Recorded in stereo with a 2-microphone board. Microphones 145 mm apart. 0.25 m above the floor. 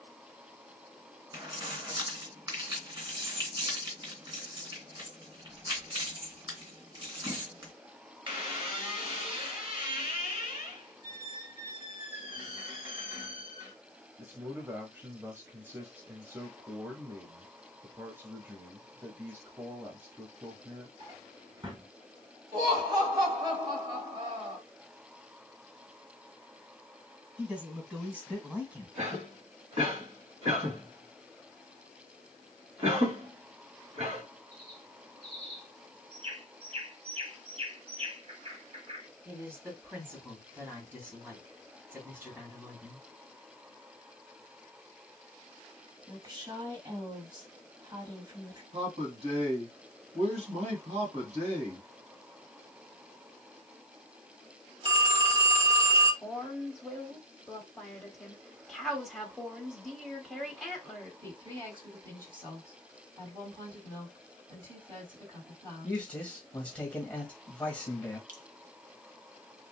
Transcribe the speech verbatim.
Its mode of action thus consists in so coordinating the parts of the dream that these coalesce to a coherent. He doesn't look the least bit like him. It is the principle that I dislike, said Mister Van der Luyden. Like shy elves hiding from the... Papa Day! Where's my Papa Day? Horns, Will? Bluff fired at him. Cows have horns, deer carry antlers. Beat three eggs with a pinch of salt. Add one pint of milk and two thirds of a cup of flour. Eustace was taken at Weissenberg.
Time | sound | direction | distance
1.3 | keys jangling | 35° right (ahead or behind) | 2 m
8.3 | a squeak | 40° right (ahead or behind) | 1.4 m
14.2 | a man speaking | 15° right (ahead or behind) | 0.9 m
21.0 | a drawer | 35° right (ahead or behind) | 1.1 m
22.5 | laughter | 30° right (ahead or behind) | 1.8 m
27.4 | a man speaking | 10° right (ahead or behind) | 1.8 m
29.0 | a cough | 50° right (ahead or behind) | 1.8 m
34.5 | a bird | 40° right (ahead or behind) | 1.8 m
39.2 | a woman speaking | 10° right (ahead or behind) | 2 m
46.1 | a woman speaking | 30° right (ahead or behind) | 1.6 m
48.7 | a man speaking | 45° right (ahead or behind) | 1.9 m
54.8 | a phone ringing | 35° right (ahead or behind) | 2.0 m
56.2 | a woman speaking | centre (ahead or behind) | 1.2 m
61.2 | a woman speaking | 35° right (ahead or behind) | 2.5 m
65.8 | a man speaking | 10° left (ahead or behind) | 1.3 m
68.3 | dripping | 65° right (ahead or behind) | 0.8 m